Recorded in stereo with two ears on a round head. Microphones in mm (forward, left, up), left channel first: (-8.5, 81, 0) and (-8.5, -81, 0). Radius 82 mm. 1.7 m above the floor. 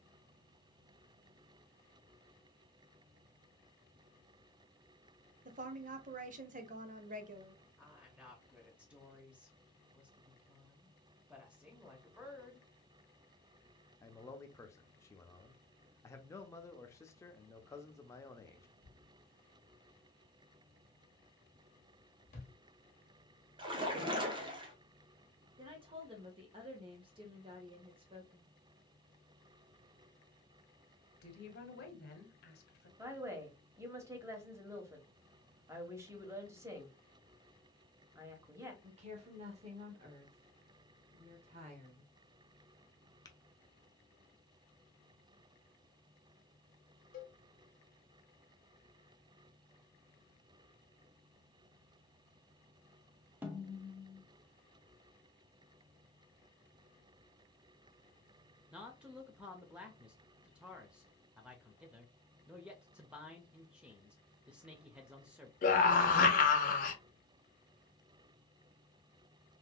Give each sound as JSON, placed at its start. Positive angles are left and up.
{"t": 5.5, "sound": "a woman speaking", "side_deg": -45, "distance_m": 0.7}
{"t": 7.8, "sound": "a woman speaking", "side_deg": -5, "distance_m": 0.9}
{"t": 14.0, "sound": "a man speaking", "side_deg": 15, "distance_m": 0.7}
{"t": 18.8, "sound": "a thud", "side_deg": 40, "distance_m": 1.4}
{"t": 23.6, "sound": "a splash", "side_deg": -25, "distance_m": 0.7}
{"t": 25.6, "sound": "a woman speaking", "side_deg": -30, "distance_m": 0.9}
{"t": 31.2, "sound": "a woman speaking", "side_deg": 60, "distance_m": 1.1}
{"t": 33.0, "sound": "a woman speaking", "side_deg": -15, "distance_m": 1.2}
{"t": 38.8, "sound": "a woman speaking", "side_deg": -35, "distance_m": 0.8}
{"t": 43.2, "sound": "tapping", "side_deg": 20, "distance_m": 0.6}
{"t": 47.1, "sound": "a cowbell", "side_deg": 45, "distance_m": 1.0}
{"t": 53.4, "sound": "a snare drum", "side_deg": -10, "distance_m": 0.6}
{"t": 58.7, "sound": "a man speaking", "side_deg": -5, "distance_m": 0.6}
{"t": 65.6, "sound": "a scream", "side_deg": 45, "distance_m": 1.1}